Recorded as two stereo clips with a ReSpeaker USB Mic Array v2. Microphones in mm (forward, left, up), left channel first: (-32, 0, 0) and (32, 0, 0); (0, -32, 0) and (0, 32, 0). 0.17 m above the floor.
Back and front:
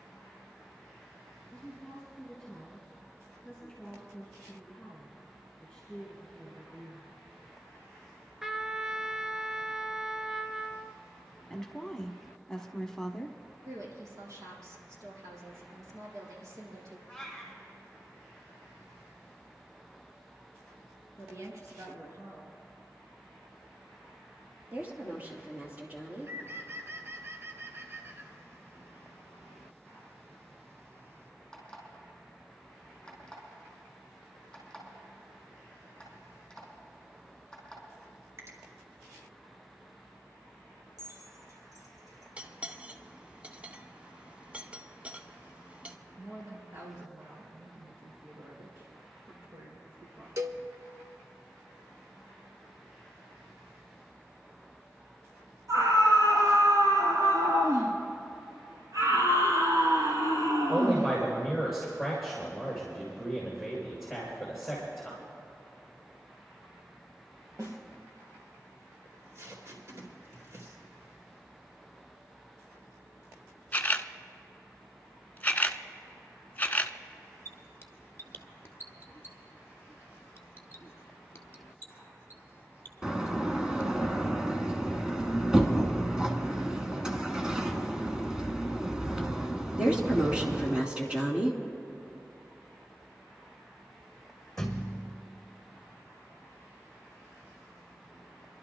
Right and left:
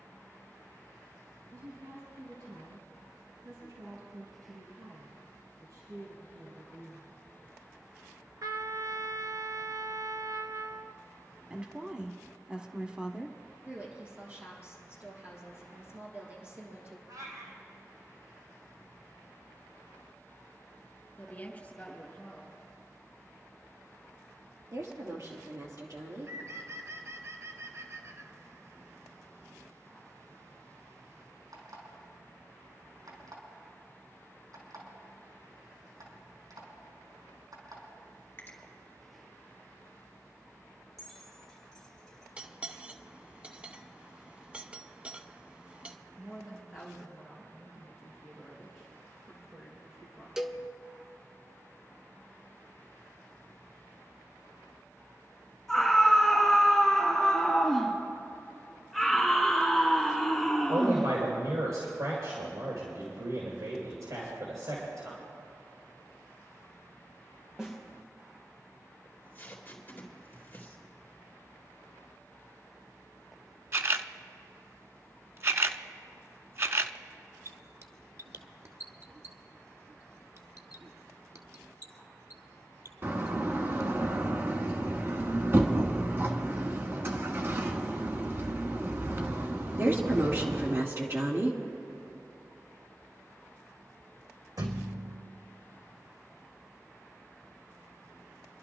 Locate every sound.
1.5 s a woman speaking: 100° left, 5 m
8.4 s a trumpet: 80° left, 0.6 m
11.5 s a woman speaking: 115° left, 1.0 m
13.7 s a woman speaking: 30° left, 5 m
17.1 s a cat meowing: 95° left, 4 m
21.2 s a woman speaking: 25° right, 4 m
24.7 s a woman speaking: 65° left, 3 m
26.1 s a bird: 50° left, 1.0 m
31.5 s an alarm clock: 100° left, 4.5 m
38.4 s a finger snap: 35° right, 2.5 m
41.0 s keys jangling: 5° right, 5.5 m
42.4 s cutlery clinking: 40° left, 0.6 m
46.2 s a woman speaking: 15° left, 2.5 m
50.4 s a cowbell: 10° left, 0.7 m
55.7 s a scream: straight ahead, 4.5 m
60.7 s a man speaking: 85° left, 4 m
67.6 s a snare drum: 10° left, 6 m
69.0 s tape being pulled: 30° right, 3 m
73.7 s a camera shutter: 125° left, 0.6 m
77.5 s a squeak: 125° left, 0.8 m
83.0 s a door slam: 75° left, 1.3 m
89.8 s a woman speaking: 65° left, 2 m
94.6 s a thud: 95° left, 2.5 m